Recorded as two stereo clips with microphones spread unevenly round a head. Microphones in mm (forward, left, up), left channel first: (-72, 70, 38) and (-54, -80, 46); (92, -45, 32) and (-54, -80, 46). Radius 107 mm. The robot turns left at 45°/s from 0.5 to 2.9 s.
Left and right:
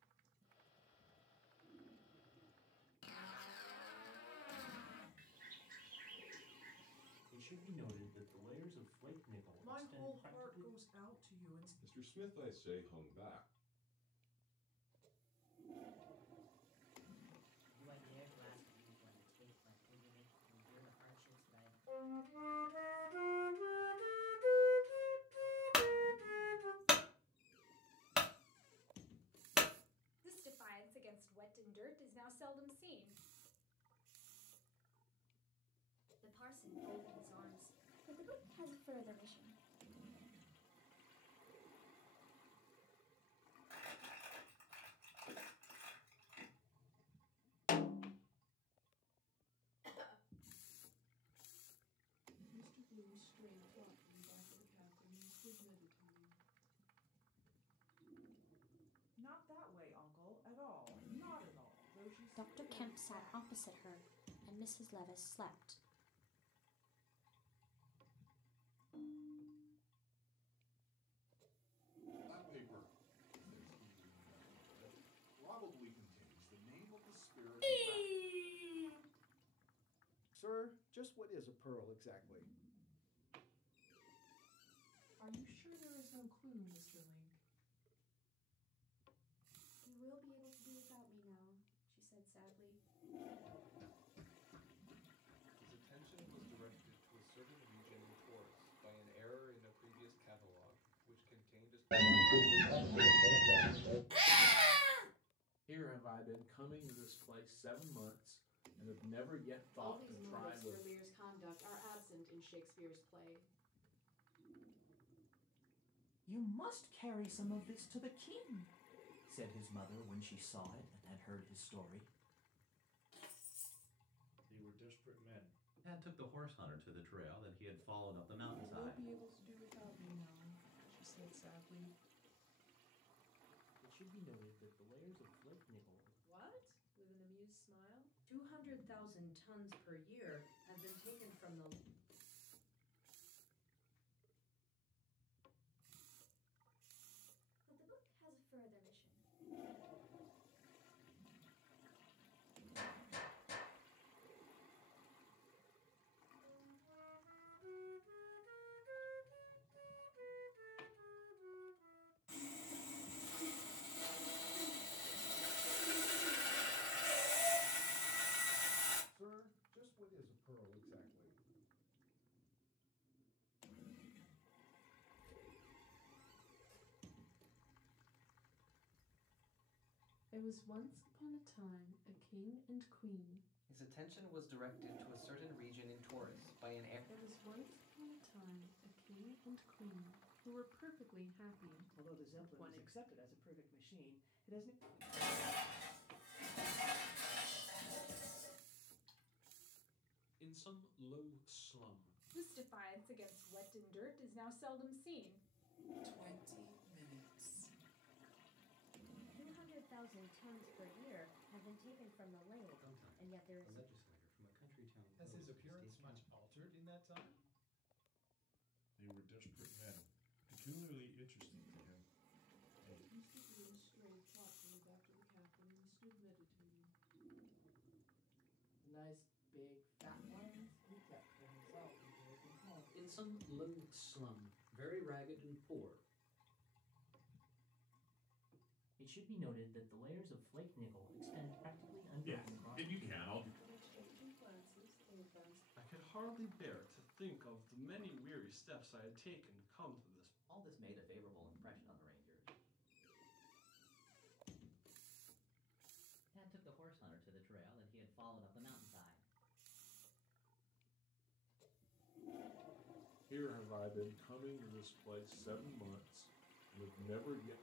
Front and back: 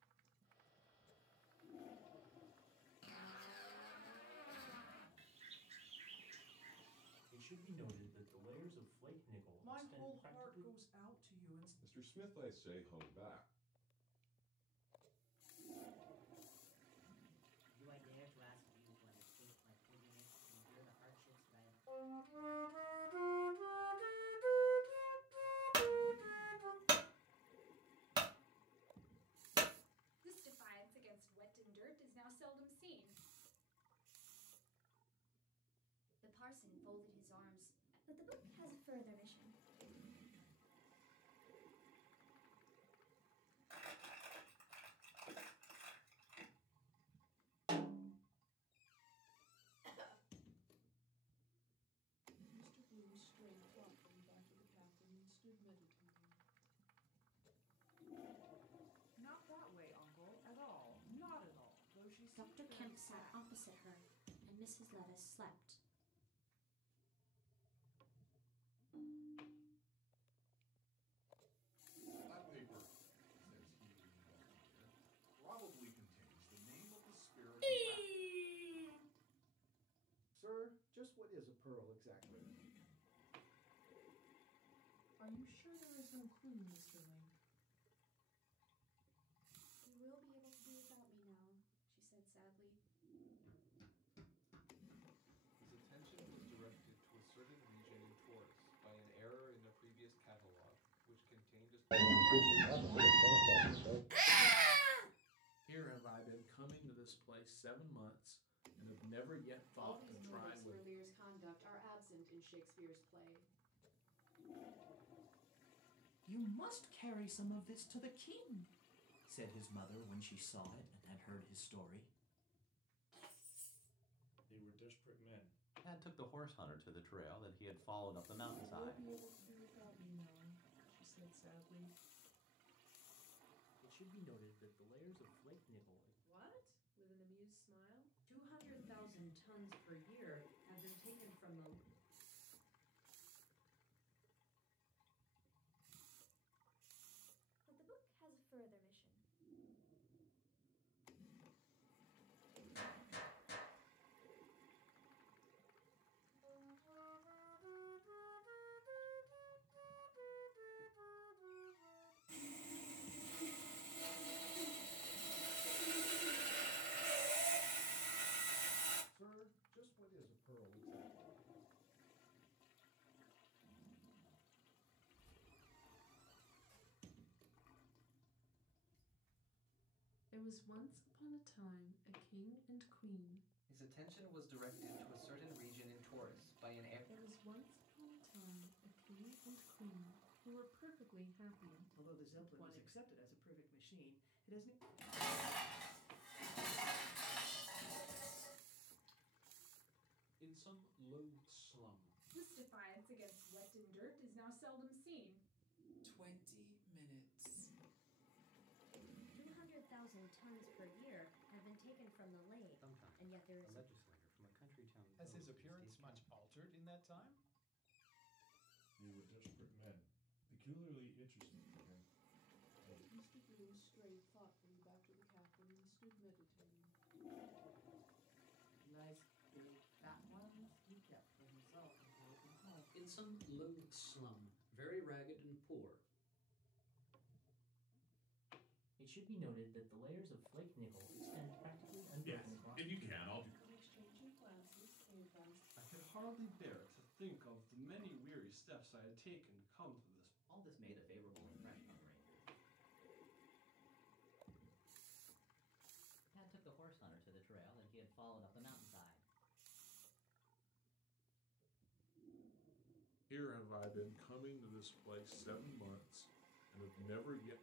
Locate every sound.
3.0 s a zipper: 60° left, 0.6 m
5.2 s a bird: 115° right, 0.6 m
7.3 s a man speaking: 125° right, 2 m
9.6 s a woman speaking: 160° right, 2 m
11.8 s a man speaking: 100° right, 1.2 m
17.7 s a man speaking: 135° right, 1.7 m
21.9 s a flute: 115° right, 0.9 m
25.7 s a clunk: 160° right, 0.9 m
30.2 s a woman speaking: 160° right, 1.3 m
36.2 s a woman speaking: 140° right, 2 m
38.1 s a woman speaking: 150° right, 1.0 m
43.7 s crumpling: 125° right, 2.5 m
47.7 s a snare drum: 125° left, 0.6 m
49.8 s a cough: 125° right, 1.6 m
52.5 s a woman speaking: 115° right, 1.1 m
59.2 s a woman speaking: 5° right, 0.8 m
62.4 s a woman speaking: 165° left, 0.6 m
68.9 s a ringtone: 170° right, 1.1 m
72.3 s a man speaking: 125° right, 1.9 m
77.6 s singing: 160° right, 2 m
80.3 s a man speaking: 140° left, 0.6 m
85.2 s a woman speaking: 10° right, 1.2 m
89.8 s a woman speaking: 160° right, 1.7 m
93.4 s running footsteps: 25° right, 1.9 m; by 96.5 s 155° right, 1.9 m
95.6 s a man speaking: 115° right, 2 m
101.9 s a scream: 105° right, 0.5 m
104.1 s a scream: 135° right, 1.3 m
105.7 s a man speaking: 10° left, 0.6 m
109.8 s a woman speaking: 175° right, 1.0 m
116.3 s a man speaking: 15° left, 0.6 m
123.1 s keys jangling: 115° left, 0.8 m
124.5 s a man speaking: 30° right, 1.0 m
125.8 s a man speaking: 50° right, 0.7 m
128.5 s a woman speaking: 175° right, 1.1 m
133.8 s a man speaking: 30° left, 0.5 m
136.2 s a woman speaking: 135° right, 1.9 m
138.3 s a woman speaking: 60° left, 1.1 m
140.8 s a dropped coin: 35° left, 1.9 m
147.7 s a woman speaking: 85° right, 1.1 m
152.8 s a gunshot: 40° left, 0.8 m
156.4 s a flute: 100° right, 0.5 m
162.3 s sawing: 165° right, 1.9 m
169.1 s a man speaking: 5° left, 1.4 m
175.1 s keys jangling: 50° left, 1.3 m
180.3 s a woman speaking: 20° left, 0.9 m
183.7 s a man speaking: 160° right, 1.8 m
187.1 s a woman speaking: 160° right, 0.6 m
192.0 s a man speaking: 20° left, 0.8 m
194.8 s dishes clattering: 80° right, 1.4 m
199.1 s a splash: 125° right, 1.2 m
200.4 s a man speaking: 135° left, 0.8 m
202.3 s a woman speaking: 170° right, 0.9 m
206.0 s a woman speaking: 110° right, 1.9 m
209.3 s a woman speaking: 20° left, 0.6 m
212.8 s a man speaking: 90° right, 0.9 m
215.2 s a man speaking: 80° right, 1.1 m
219.0 s a man speaking: 130° left, 0.9 m
223.1 s a woman speaking: 60° right, 0.7 m
228.8 s a woman speaking: 25° left, 0.9 m
232.9 s a man speaking: straight ahead, 1.1 m
239.0 s a man speaking: 110° right, 2.5 m
242.2 s a man speaking: 15° left, 1.1 m
243.6 s a woman speaking: 115° right, 2.0 m
245.8 s a man speaking: 170° right, 1.7 m
250.5 s a man speaking: 140° right, 1.7 m
256.3 s a man speaking: 25° right, 0.5 m
263.3 s a man speaking: 20° left, 0.6 m